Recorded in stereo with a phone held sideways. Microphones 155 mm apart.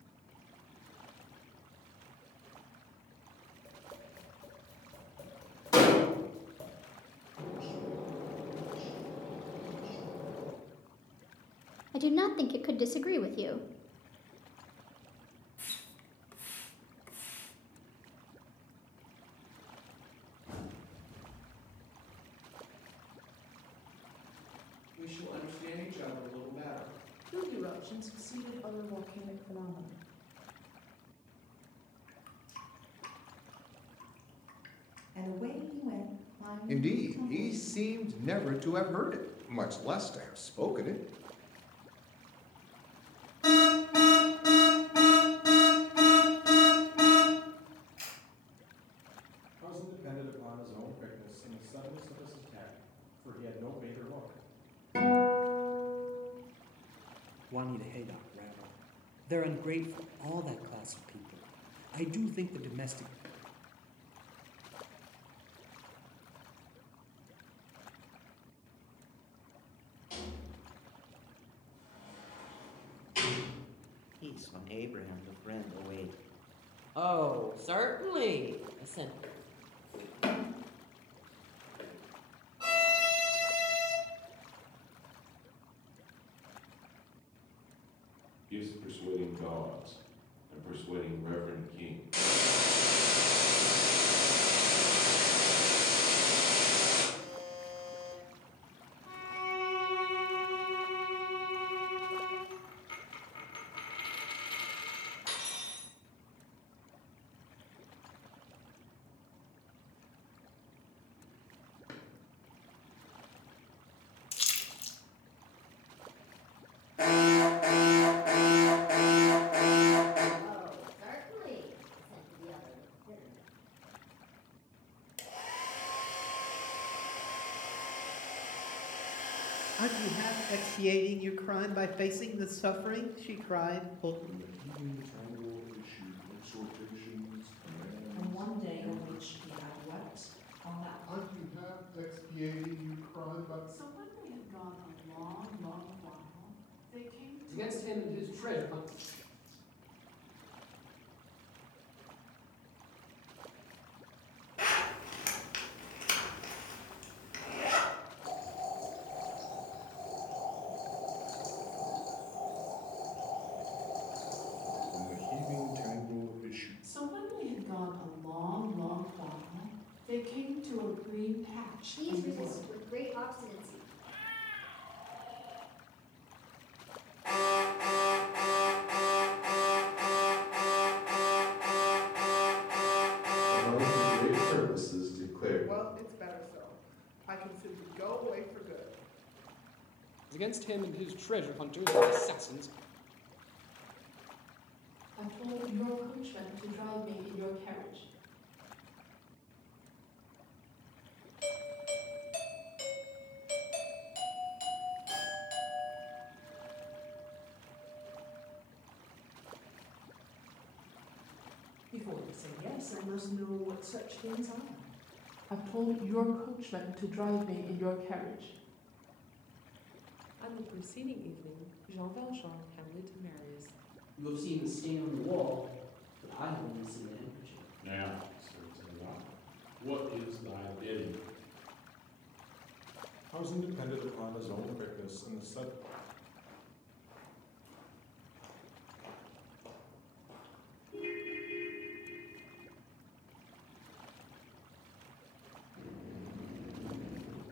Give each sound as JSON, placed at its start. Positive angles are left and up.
{"t": 3.6, "sound": "tapping", "side_deg": 25, "distance_m": 1.9}
{"t": 5.7, "sound": "a door slam", "side_deg": 25, "distance_m": 3.0}
{"t": 7.4, "sound": "a bird", "side_deg": 0, "distance_m": 1.9}
{"t": 11.9, "sound": "a woman speaking", "side_deg": 25, "distance_m": 0.5}
{"t": 15.6, "sound": "a splash", "side_deg": 10, "distance_m": 0.5}
{"t": 20.5, "sound": "a bird", "side_deg": -10, "distance_m": 3.0}
{"t": 25.0, "sound": "a woman speaking", "side_deg": 70, "distance_m": 4.0}
{"t": 27.3, "sound": "a woman speaking", "side_deg": 20, "distance_m": 1.5}
{"t": 32.1, "sound": "a running tap", "side_deg": 60, "distance_m": 0.9}
{"t": 35.1, "sound": "a woman speaking", "side_deg": -65, "distance_m": 1.7}
{"t": 36.7, "sound": "a man speaking", "side_deg": 0, "distance_m": 0.8}
{"t": 43.4, "sound": "an alarm", "side_deg": 25, "distance_m": 2.0}
{"t": 48.0, "sound": "a camera shutter", "side_deg": -70, "distance_m": 2.5}
{"t": 49.6, "sound": "a man speaking", "side_deg": -80, "distance_m": 2.5}
{"t": 55.0, "sound": "a guitar", "side_deg": -70, "distance_m": 1.9}
{"t": 57.5, "sound": "a man speaking", "side_deg": -65, "distance_m": 0.5}
{"t": 63.2, "sound": "a drawer", "side_deg": -15, "distance_m": 1.1}
{"t": 70.1, "sound": "a rattle", "side_deg": 65, "distance_m": 4.5}
{"t": 74.2, "sound": "a man speaking", "side_deg": 45, "distance_m": 0.6}
{"t": 77.0, "sound": "a woman speaking", "side_deg": -40, "distance_m": 0.7}
{"t": 79.2, "sound": "a drawer", "side_deg": 35, "distance_m": 1.2}
{"t": 82.6, "sound": "a violin", "side_deg": -30, "distance_m": 1.8}
{"t": 88.5, "sound": "a man speaking", "side_deg": -50, "distance_m": 3.0}
{"t": 92.1, "sound": "a hiss", "side_deg": 80, "distance_m": 1.9}
{"t": 97.2, "sound": "a buzzer", "side_deg": 65, "distance_m": 4.5}
{"t": 99.1, "sound": "a violin", "side_deg": 25, "distance_m": 3.5}
{"t": 102.5, "sound": "a dropped coin", "side_deg": 30, "distance_m": 0.9}
{"t": 105.3, "sound": "cutlery clinking", "side_deg": -40, "distance_m": 2.5}
{"t": 111.9, "sound": "a drawer", "side_deg": 20, "distance_m": 1.5}
{"t": 114.3, "sound": "a splash", "side_deg": 40, "distance_m": 0.7}
{"t": 117.0, "sound": "an alarm", "side_deg": 65, "distance_m": 1.8}
{"t": 120.4, "sound": "a woman speaking", "side_deg": -20, "distance_m": 2.0}
{"t": 125.2, "sound": "a hair dryer", "side_deg": 55, "distance_m": 0.7}
{"t": 129.8, "sound": "a man speaking", "side_deg": 60, "distance_m": 0.6}
{"t": 134.2, "sound": "a man speaking", "side_deg": -35, "distance_m": 1.0}
{"t": 138.2, "sound": "a woman speaking", "side_deg": 40, "distance_m": 2.5}
{"t": 141.1, "sound": "a man speaking", "side_deg": 35, "distance_m": 3.5}
{"t": 143.7, "sound": "a woman speaking", "side_deg": -20, "distance_m": 4.0}
{"t": 147.5, "sound": "a man speaking", "side_deg": 25, "distance_m": 3.5}
{"t": 148.9, "sound": "a splash", "side_deg": 20, "distance_m": 1.9}
{"t": 154.6, "sound": "a zipper", "side_deg": 60, "distance_m": 1.5}
{"t": 158.2, "sound": "boiling", "side_deg": -70, "distance_m": 3.0}
{"t": 164.9, "sound": "a man speaking", "side_deg": -65, "distance_m": 0.9}
{"t": 166.8, "sound": "a woman speaking", "side_deg": -45, "distance_m": 3.0}
{"t": 172.0, "sound": "a woman speaking", "side_deg": 20, "distance_m": 3.0}
{"t": 174.0, "sound": "a cat meowing", "side_deg": -35, "distance_m": 0.6}
{"t": 177.2, "sound": "an alarm", "side_deg": 5, "distance_m": 4.0}
{"t": 183.5, "sound": "a man speaking", "side_deg": 35, "distance_m": 3.0}
{"t": 185.7, "sound": "a woman speaking", "side_deg": 80, "distance_m": 1.2}
{"t": 190.3, "sound": "a man speaking", "side_deg": 45, "distance_m": 0.5}
{"t": 191.9, "sound": "dishes clattering", "side_deg": 10, "distance_m": 0.5}
{"t": 195.2, "sound": "a woman speaking", "side_deg": -45, "distance_m": 4.0}
{"t": 201.4, "sound": "a doorbell", "side_deg": 60, "distance_m": 1.7}
{"t": 205.1, "sound": "a clink", "side_deg": -5, "distance_m": 3.0}
{"t": 211.9, "sound": "a woman speaking", "side_deg": -35, "distance_m": 2.0}
{"t": 215.5, "sound": "a woman speaking", "side_deg": 5, "distance_m": 0.9}
{"t": 220.4, "sound": "a woman speaking", "side_deg": 65, "distance_m": 0.7}
{"t": 224.2, "sound": "a woman speaking", "side_deg": 50, "distance_m": 2.0}
{"t": 227.8, "sound": "a man speaking", "side_deg": -70, "distance_m": 3.0}
{"t": 233.3, "sound": "a man speaking", "side_deg": 40, "distance_m": 1.2}
{"t": 235.8, "sound": "footsteps", "side_deg": 5, "distance_m": 3.5}
{"t": 240.9, "sound": "a ringtone", "side_deg": 35, "distance_m": 1.0}
{"t": 245.8, "sound": "a sliding door", "side_deg": -80, "distance_m": 2.0}